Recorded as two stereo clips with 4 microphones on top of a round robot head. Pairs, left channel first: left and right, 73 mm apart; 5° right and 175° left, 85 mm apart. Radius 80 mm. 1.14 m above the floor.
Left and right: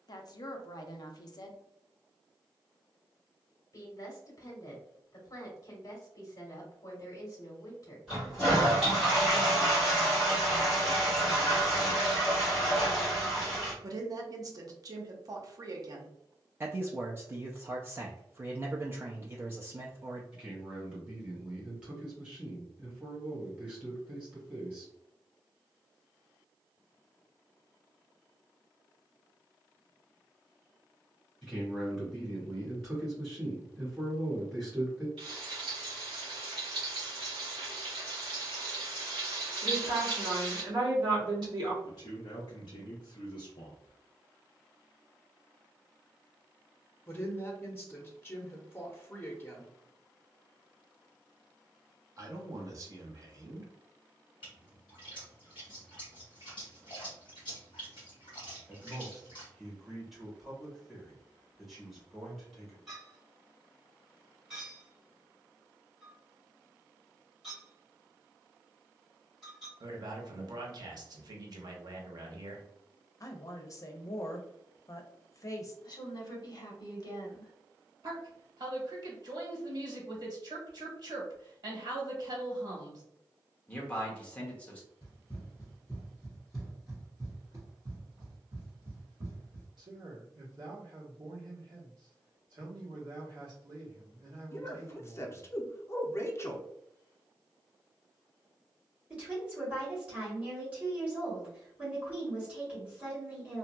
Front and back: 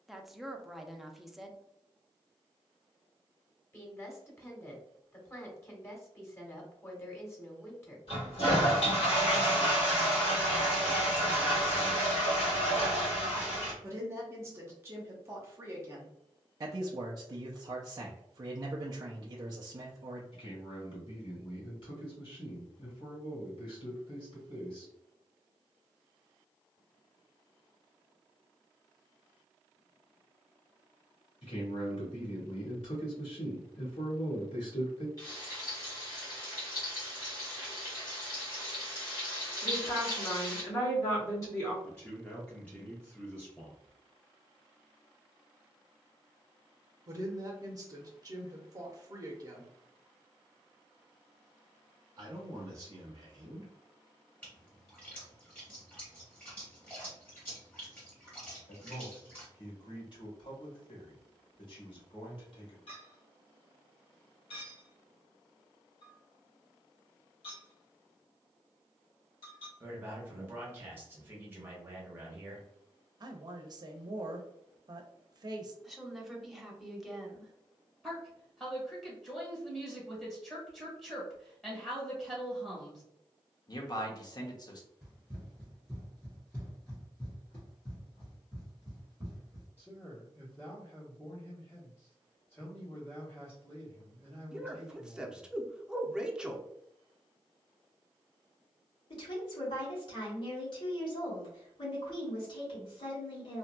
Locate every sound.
0.1 s a woman speaking: 85° left, 0.6 m
3.7 s a woman speaking: 50° left, 1.3 m
8.1 s a toilet flushing: 5° right, 1.5 m
13.8 s a woman speaking: 125° right, 0.8 m
16.6 s a man speaking: 145° right, 0.5 m
20.3 s a man speaking: 15° right, 1.9 m
31.4 s a man speaking: 5° right, 1.8 m
35.2 s frying: 65° right, 1.4 m
39.6 s a woman speaking: 65° right, 1.3 m
41.8 s a man speaking: 70° left, 0.7 m
47.1 s a woman speaking: 145° left, 0.8 m
52.2 s a man speaking: 130° right, 1.0 m
54.4 s a splash: 65° left, 1.5 m
58.7 s a man speaking: straight ahead, 1.5 m
62.9 s a clink: 5° right, 1.6 m
69.8 s a man speaking: 120° right, 0.9 m
73.2 s a woman speaking: 135° left, 0.7 m
75.8 s a woman speaking: 85° left, 1.0 m
78.0 s a woman speaking: 90° right, 1.5 m
83.7 s a man speaking: 20° left, 0.9 m
85.0 s running footsteps: 80° left, 1.4 m; by 89.7 s 85° right, 2 m
89.8 s a man speaking: 70° right, 1.3 m
94.5 s a man speaking: 100° left, 0.7 m
99.1 s a woman speaking: 20° right, 1.6 m